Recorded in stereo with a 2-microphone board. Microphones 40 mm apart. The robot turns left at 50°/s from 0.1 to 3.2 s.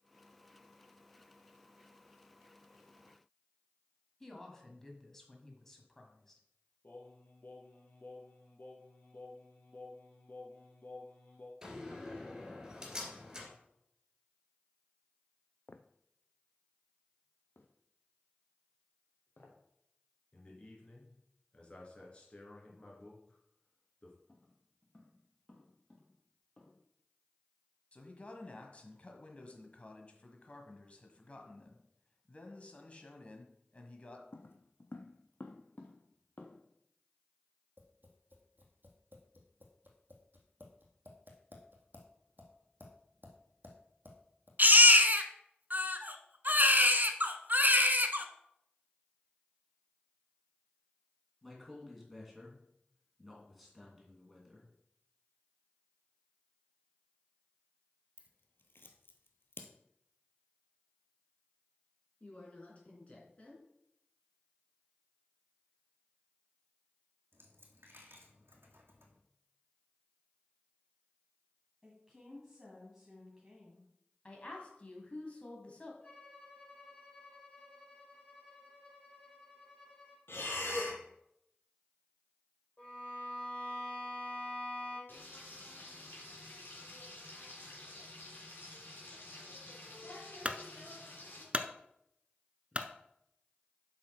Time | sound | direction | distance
4.2 | a woman speaking | 10° left (ahead or behind) | 1.6 m
6.8 | singing | 55° left (ahead or behind) | 1.8 m
11.6 | a door slam | 15° right (ahead or behind) | 2.5 m
15.7 | footsteps | 60° left (ahead or behind) | 0.6 m
20.3 | a man speaking | 30° left (ahead or behind) | 3 m
24.3 | footsteps | 30° left (ahead or behind) | 2.5 m
27.9 | a man speaking | 35° left (ahead or behind) | 1.3 m
34.3 | footsteps | 75° left (ahead or behind) | 0.8 m
37.8 | tapping | 55° right (ahead or behind) | 1.8 m
44.6 | a baby crying | 50° right (ahead or behind) | 0.7 m
51.4 | a man speaking | centre (ahead or behind) | 3 m
58.2 | scissors | 70° left (ahead or behind) | 1.2 m
62.2 | a woman speaking | 35° left (ahead or behind) | 3 m
67.3 | a dropped coin | 75° right (ahead or behind) | 1.6 m
71.8 | a woman speaking | 10° right (ahead or behind) | 1.9 m
74.2 | a woman speaking | 35° left (ahead or behind) | 1.9 m
76.0 | a violin | 30° left (ahead or behind) | 3 m
80.3 | breathing | 80° left | 1.4 m
82.8 | a violin | 40° left (ahead or behind) | 4 m
85.1 | frying | 60° left (ahead or behind) | 3 m
90.5 | a clunk | 35° right (ahead or behind) | 0.6 m